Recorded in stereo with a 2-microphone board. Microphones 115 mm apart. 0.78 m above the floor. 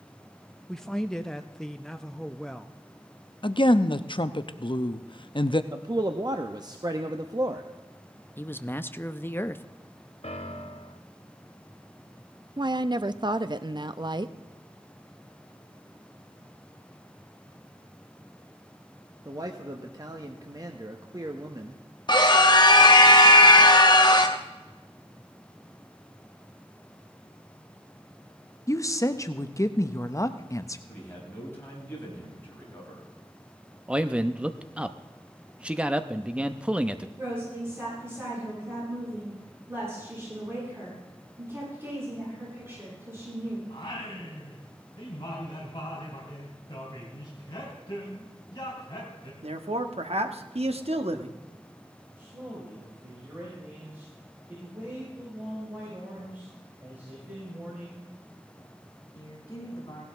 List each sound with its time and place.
0.7 s a man speaking: 5° left (ahead or behind), 0.5 m
3.4 s a woman speaking: 45° left (ahead or behind), 0.6 m
5.7 s a man speaking: 35° right (ahead or behind), 0.7 m
8.4 s a man speaking: 20° left (ahead or behind), 0.5 m
10.2 s a piano: 70° left (ahead or behind), 0.9 m
12.6 s a woman speaking: 40° right (ahead or behind), 0.5 m
19.2 s a man speaking: 35° right (ahead or behind), 0.9 m
22.1 s a scream: 40° left (ahead or behind), 0.6 m
28.7 s a woman speaking: 30° left (ahead or behind), 0.6 m
30.9 s a man speaking: 20° left (ahead or behind), 4.5 m
33.9 s a man speaking: 10° right (ahead or behind), 0.6 m
37.2 s a woman speaking: 20° right (ahead or behind), 8.5 m
43.7 s singing: 40° left (ahead or behind), 4 m
49.4 s a man speaking: 65° right (ahead or behind), 1.1 m
52.2 s a man speaking: 20° right (ahead or behind), 4.5 m
59.1 s a woman speaking: 35° left (ahead or behind), 7 m